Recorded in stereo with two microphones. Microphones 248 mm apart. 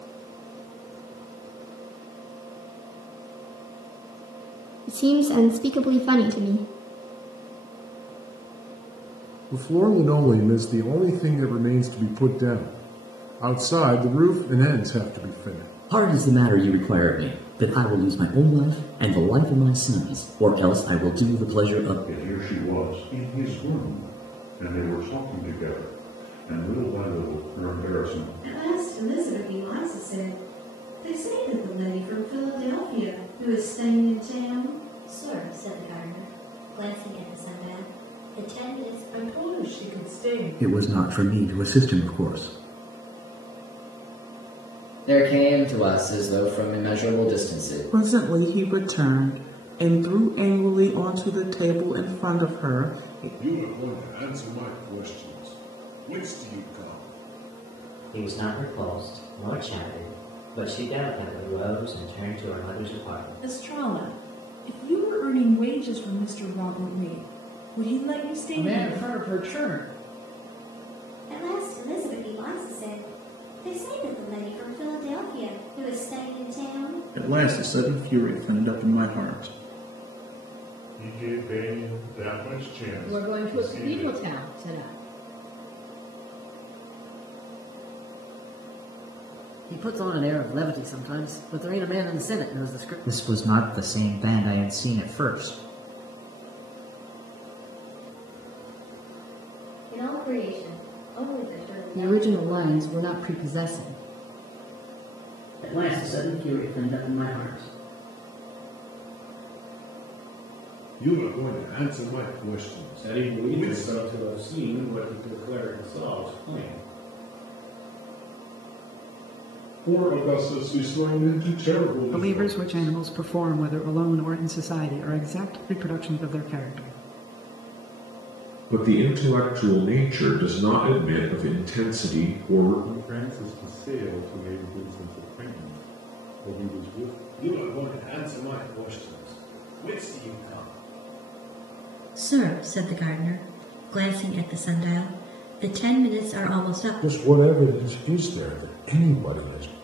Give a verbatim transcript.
It seems unspeakably funny to me. The floor linoleum is the only thing that remains to be put down. Outside, the roof and ends have to be finished. Hard is the matter you require of me, that I will lose my own life and the life of my sons, or else I will do the pleasure of... And here she was, in his room, and they were talking together, and little by little, her embarrassment... At last, Elizabeth Eliza said, "They say that the lady from Philadelphia, who is staying in town..." "Sir," said the gardener, glancing at the sunbed, "in ten minutes I told her she could stay." It was not for me to assist him, of course. There came to us as though from immeasurable distances. Presently he returned, and threw angrily onto the table in front of her. "You are going to answer my questions. Whence do you come?" He was not repulsed, nor chatted, but she delicately rose and turned to her mother's apartment. "Estralla, if you were earning wages from Mister Robert Reed, would he let you stay?" A man of her of her turn. At last Elizabeth Eliza said, "They say that the lady from Philadelphia, who is staying in town..." At last a sudden fury thundered up in my heart. He gave Banion that much chance. "We're going to a cathedral town tonight." He puts on an air of levity sometimes, but there ain't a man in the Senate knows the script. This was not the same band I had seen at first. In all creation, only the... The original lines were not prepossessing. At last a sudden fury flamed up in my heart. "You are going to answer my questions." And he believed himself to have seen what he declared himself plain. For Augustus, we swung into terrible... Believers which animals perform, whether alone or in society, are exact reproductions of their character. But the intellectual nature does not admit of intensity or... When Francis de Sales, who made Vincent's acquaintance, while he was with... "You are going to answer my questions. Whence do you come?" "Sir," said the gardener, glancing at the sundial, "the ten minutes are almost up." "Just whatever excuse there that anybody has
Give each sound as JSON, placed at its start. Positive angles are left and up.
{"t": 4.9, "sound": "a woman speaking", "side_deg": -20, "distance_m": 1.1}
{"t": 9.5, "sound": "a man speaking", "side_deg": -15, "distance_m": 1.1}
{"t": 15.9, "sound": "a man speaking", "side_deg": -20, "distance_m": 1.3}
{"t": 22.1, "sound": "a man speaking", "side_deg": 50, "distance_m": 4.5}
{"t": 28.4, "sound": "a woman speaking", "side_deg": -65, "distance_m": 4.5}
{"t": 35.1, "sound": "a woman speaking", "side_deg": -30, "distance_m": 8.5}
{"t": 39.1, "sound": "a woman speaking", "side_deg": -60, "distance_m": 8.0}
{"t": 40.6, "sound": "a man speaking", "side_deg": -10, "distance_m": 1.3}
{"t": 45.1, "sound": "a man speaking", "side_deg": 65, "distance_m": 3.5}
{"t": 47.9, "sound": "a woman speaking", "side_deg": -15, "distance_m": 1.1}
{"t": 53.4, "sound": "a man speaking", "side_deg": -40, "distance_m": 4.0}
{"t": 58.1, "sound": "a man speaking", "side_deg": 25, "distance_m": 6.0}
{"t": 63.4, "sound": "a woman speaking", "side_deg": 45, "distance_m": 3.0}
{"t": 68.5, "sound": "a woman speaking", "side_deg": 0, "distance_m": 2.5}
{"t": 71.3, "sound": "a woman speaking", "side_deg": -5, "distance_m": 5.0}
{"t": 77.2, "sound": "a man speaking", "side_deg": -40, "distance_m": 2.0}
{"t": 81.0, "sound": "a man speaking", "side_deg": -5, "distance_m": 5.5}
{"t": 83.0, "sound": "a woman speaking", "side_deg": -35, "distance_m": 1.5}
{"t": 89.7, "sound": "a man speaking", "side_deg": -10, "distance_m": 1.4}
{"t": 93.1, "sound": "a man speaking", "side_deg": -15, "distance_m": 1.1}
{"t": 99.9, "sound": "a woman speaking", "side_deg": 30, "distance_m": 4.0}
{"t": 102.0, "sound": "a woman speaking", "side_deg": -15, "distance_m": 1.4}
{"t": 105.6, "sound": "a man speaking", "side_deg": 50, "distance_m": 4.0}
{"t": 111.0, "sound": "a man speaking", "side_deg": 55, "distance_m": 2.0}
{"t": 113.0, "sound": "a man speaking", "side_deg": -50, "distance_m": 4.0}
{"t": 119.9, "sound": "a man speaking", "side_deg": 60, "distance_m": 3.0}
{"t": 122.1, "sound": "a man speaking", "side_deg": 0, "distance_m": 1.5}
{"t": 128.7, "sound": "a man speaking", "side_deg": -60, "distance_m": 2.0}
{"t": 132.8, "sound": "a man speaking", "side_deg": -5, "distance_m": 4.0}
{"t": 137.4, "sound": "a man speaking", "side_deg": 35, "distance_m": 8.0}
{"t": 142.2, "sound": "a woman speaking", "side_deg": -50, "distance_m": 1.5}
{"t": 147.0, "sound": "a man speaking", "side_deg": -20, "distance_m": 2.0}